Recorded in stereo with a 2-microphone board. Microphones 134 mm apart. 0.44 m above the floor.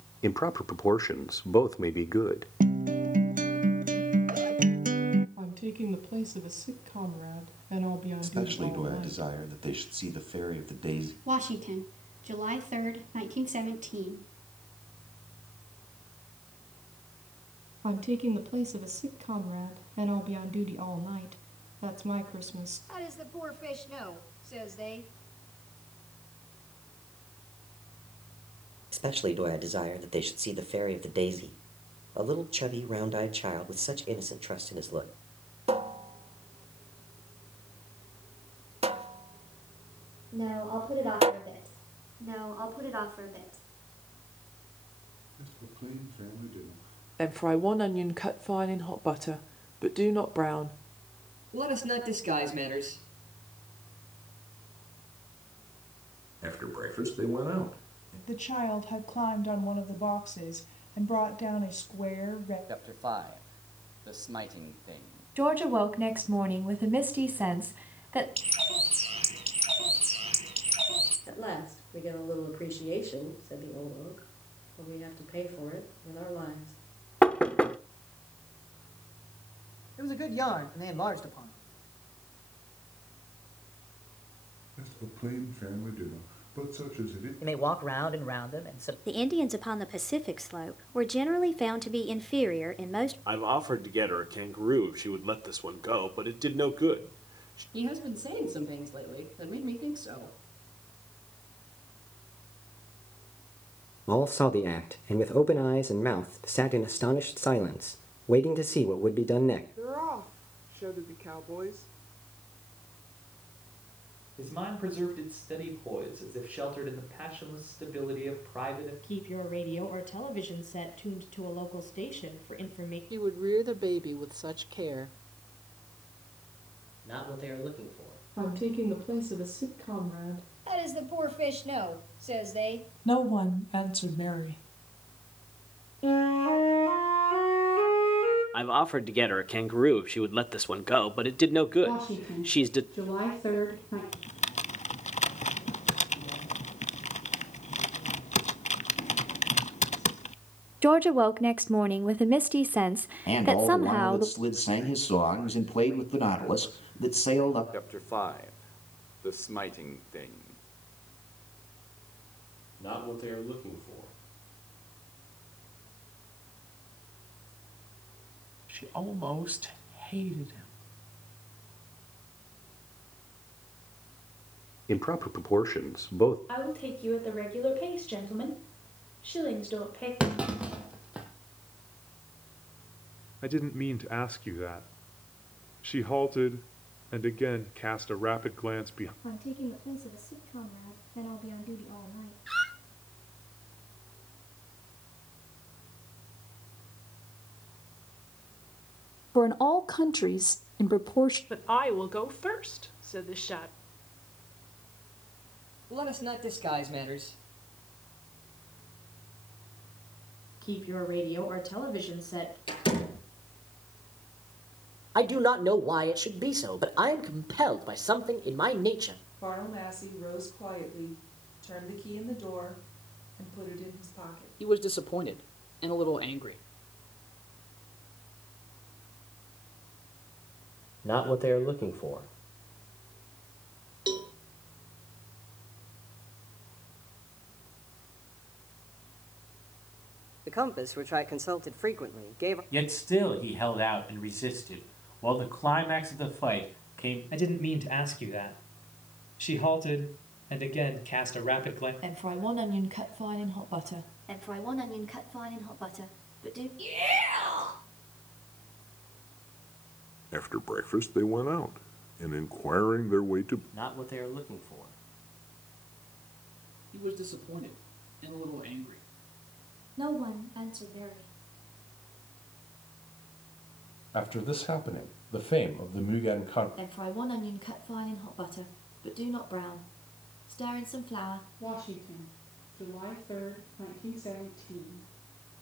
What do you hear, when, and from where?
0.2 s a man speaking: 25° left (ahead or behind), 0.8 m
2.6 s a guitar: 80° right, 0.6 m
5.4 s a woman speaking: 70° right (ahead or behind), 3.5 m
8.2 s a man speaking: 45° right (ahead or behind), 3 m
11.3 s a woman speaking: 70° right (ahead or behind), 4 m
17.8 s a woman speaking: 55° right (ahead or behind), 3.5 m
22.9 s a woman speaking: 5° left (ahead or behind), 5 m
28.9 s a man speaking: 45° right (ahead or behind), 1.8 m
35.7 s a cupboard door: 50° right (ahead or behind), 0.9 m
40.3 s a woman speaking: 35° right (ahead or behind), 9 m
42.2 s a woman speaking: 20° right (ahead or behind), 7 m
45.4 s a man speaking: 45° right (ahead or behind), 7 m
47.2 s a woman speaking: centre (ahead or behind), 0.9 m
51.5 s a man speaking: 75° right (ahead or behind), 4.5 m
56.4 s a man speaking: 20° right (ahead or behind), 6.5 m
58.3 s a woman speaking: 65° left (ahead or behind), 3 m
62.7 s a man speaking: 30° right (ahead or behind), 2.5 m
65.4 s a woman speaking: 15° right (ahead or behind), 3 m
68.4 s a bird: 50° right (ahead or behind), 3 m
71.3 s a woman speaking: 20° left (ahead or behind), 8 m
77.2 s knocking: 10° left (ahead or behind), 1.0 m
80.0 s a man speaking: 25° left (ahead or behind), 3.5 m
84.8 s a man speaking: 20° right (ahead or behind), 8.5 m
87.4 s a man speaking: 20° left (ahead or behind), 1.8 m
89.1 s a woman speaking: centre (ahead or behind), 1.0 m
93.3 s a man speaking: 30° right (ahead or behind), 1.5 m
97.7 s a woman speaking: 35° right (ahead or behind), 6.5 m
104.1 s a man speaking: 15° left (ahead or behind), 1.2 m
109.8 s a woman speaking: 20° right (ahead or behind), 1.7 m
114.4 s a man speaking: 10° right (ahead or behind), 9.5 m
119.0 s a woman speaking: 65° left (ahead or behind), 4 m
123.1 s a woman speaking: 30° right (ahead or behind), 1.1 m
127.0 s a man speaking: 5° right (ahead or behind), 8 m
128.4 s a woman speaking: 15° right (ahead or behind), 8 m
130.7 s a woman speaking: 50° right (ahead or behind), 3 m
133.1 s a woman speaking: 45° left (ahead or behind), 3 m
136.0 s a flute: 45° left (ahead or behind), 4.5 m
138.5 s a man speaking: 10° left (ahead or behind), 0.8 m
141.8 s a woman speaking: 30° left (ahead or behind), 7.5 m
144.1 s typing on a keyboard: 60° left (ahead or behind), 0.5 m
150.8 s a woman speaking: 15° right (ahead or behind), 0.8 m
153.3 s a man speaking: 50° left (ahead or behind), 3 m
157.7 s a man speaking: 15° left (ahead or behind), 1.5 m
162.8 s a man speaking: 25° left (ahead or behind), 9.5 m
168.7 s a woman speaking: 10° right (ahead or behind), 3 m
174.9 s a man speaking: 25° left (ahead or behind), 1.2 m
176.5 s a woman speaking: 10° left (ahead or behind), 10 m
180.2 s a clunk: 10° right (ahead or behind), 4 m
183.4 s a man speaking: 10° left (ahead or behind), 0.8 m
189.2 s a woman speaking: 55° left (ahead or behind), 4 m
192.5 s a squeak: centre (ahead or behind), 1.1 m
199.3 s a woman speaking: 30° left (ahead or behind), 0.9 m
201.5 s a woman speaking: 10° left (ahead or behind), 1.8 m
205.9 s a man speaking: 40° right (ahead or behind), 3 m
210.6 s a woman speaking: 30° left (ahead or behind), 5.5 m
212.7 s a door slam: 40° left (ahead or behind), 6 m
215.2 s a man speaking: 30° right (ahead or behind), 1.7 m
219.4 s a woman speaking: 25° left (ahead or behind), 9.5 m
224.6 s a man speaking: 45° left (ahead or behind), 1.3 m
231.0 s a man speaking: 20° left (ahead or behind), 1.9 m
234.1 s a cowbell: 35° right (ahead or behind), 1.2 m
240.5 s a man speaking: 20° right (ahead or behind), 1.0 m
242.7 s a man speaking: 20° left (ahead or behind), 4 m
247.3 s a man speaking: 70° left (ahead or behind), 4 m
252.0 s a woman speaking: 60° right (ahead or behind), 3 m
254.3 s a woman speaking: centre (ahead or behind), 5 m
256.8 s a shout: 50° right (ahead or behind), 4 m
260.3 s a man speaking: 15° left (ahead or behind), 0.7 m
263.7 s a man speaking: 20° left (ahead or behind), 2.5 m
266.9 s a man speaking: 75° right (ahead or behind), 5 m
270.0 s a woman speaking: 35° right (ahead or behind), 6.5 m
274.1 s a man speaking: 45° left (ahead or behind), 2 m
276.8 s a woman speaking: 40° left (ahead or behind), 4.5 m
281.6 s a woman speaking: 30° left (ahead or behind), 8 m